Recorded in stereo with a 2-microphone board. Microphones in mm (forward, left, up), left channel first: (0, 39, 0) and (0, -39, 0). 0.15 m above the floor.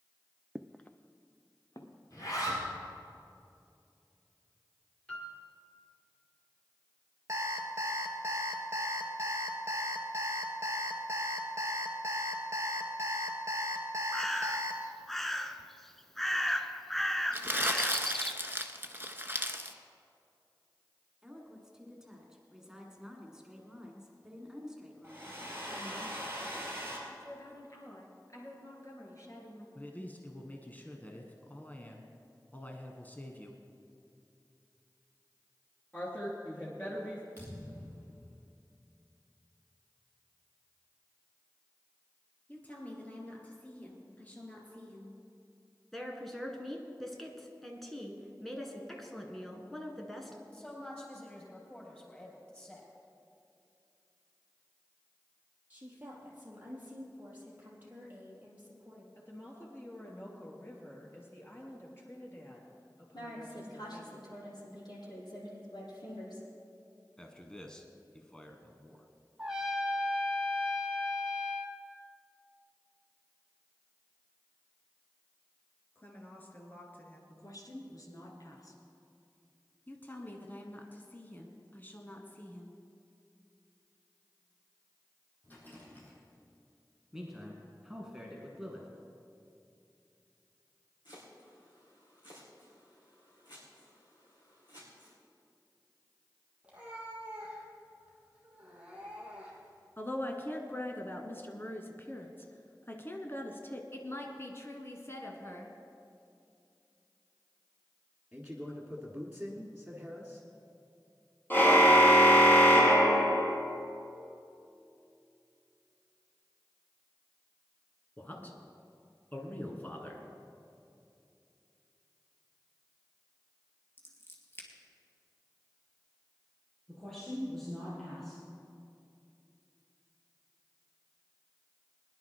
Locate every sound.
0.6 s footsteps: 15° right (ahead or behind), 0.6 m; by 1.9 s 55° left (ahead or behind), 2 m
2.1 s a zipper: 55° left (ahead or behind), 5.5 m
5.1 s a piano: 15° left (ahead or behind), 2.5 m
7.3 s an alarm clock: 40° right (ahead or behind), 1.4 m
14.1 s a bird: 5° left (ahead or behind), 0.7 m
17.3 s crumpling: 30° right (ahead or behind), 0.8 m
21.2 s a woman speaking: 10° right (ahead or behind), 1.9 m
25.0 s a hair dryer: 30° right (ahead or behind), 3 m
27.1 s a woman speaking: 45° left (ahead or behind), 3 m
29.8 s a man speaking: 20° left (ahead or behind), 1.1 m
35.9 s a woman speaking: 25° left (ahead or behind), 2.5 m
37.4 s a thud: 30° right (ahead or behind), 5 m
42.5 s a woman speaking: 20° left (ahead or behind), 3.5 m
45.9 s a woman speaking: 5° left (ahead or behind), 1.9 m
50.5 s a woman speaking: 15° left (ahead or behind), 4 m
55.7 s a woman speaking: 25° right (ahead or behind), 3.5 m
59.1 s a woman speaking: 30° left (ahead or behind), 3 m
63.1 s a woman speaking: 70° left (ahead or behind), 5.5 m
67.2 s a man speaking: 10° left (ahead or behind), 1.1 m
69.4 s a trumpet: 10° right (ahead or behind), 1.2 m
76.0 s a woman speaking: 25° left (ahead or behind), 2 m
77.3 s a woman speaking: 50° left (ahead or behind), 2.5 m
79.9 s a woman speaking: 25° left (ahead or behind), 1.2 m
85.4 s a rattle: 25° left (ahead or behind), 4.5 m
87.1 s a man speaking: 5° right (ahead or behind), 1.8 m
91.0 s chopping: 75° left (ahead or behind), 4.5 m
96.6 s a cat meowing: 15° right (ahead or behind), 3.5 m
100.0 s a woman speaking: 30° left (ahead or behind), 1.3 m
103.9 s a woman speaking: 35° left (ahead or behind), 1.5 m
108.3 s a man speaking: 10° right (ahead or behind), 1.6 m
111.5 s a car horn: 25° left (ahead or behind), 2 m
118.2 s a man speaking: 25° left (ahead or behind), 2 m
124.0 s scissors: 30° left (ahead or behind), 2 m
126.9 s a woman speaking: 5° left (ahead or behind), 4.5 m